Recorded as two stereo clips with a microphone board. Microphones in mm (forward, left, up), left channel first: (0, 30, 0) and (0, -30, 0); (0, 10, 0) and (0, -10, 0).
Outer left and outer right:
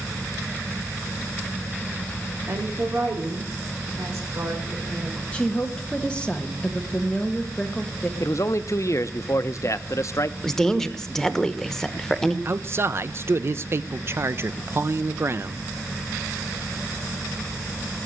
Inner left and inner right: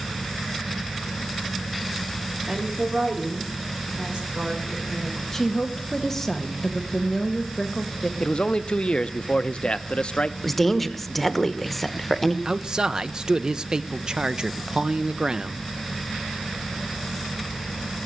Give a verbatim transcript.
Anita Riley NASCAR pit. She hoped for the sight of a familiar freckled thicket. It was only two years before his death that a strike was dangerous, deadly, they said, for any... Outside stood his faithful charger, pawing the ground.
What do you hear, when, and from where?
2.5 s a woman speaking: 45° right (ahead or behind), 2 m; by 5.2 s 60° right (ahead or behind), 5 m
5.3 s a woman speaking: 15° left (ahead or behind), 1.4 m
8.2 s a man speaking: 55° left (ahead or behind), 0.6 m
10.4 s a woman speaking: 10° left (ahead or behind), 0.9 m
12.4 s a man speaking: 40° right (ahead or behind), 0.6 m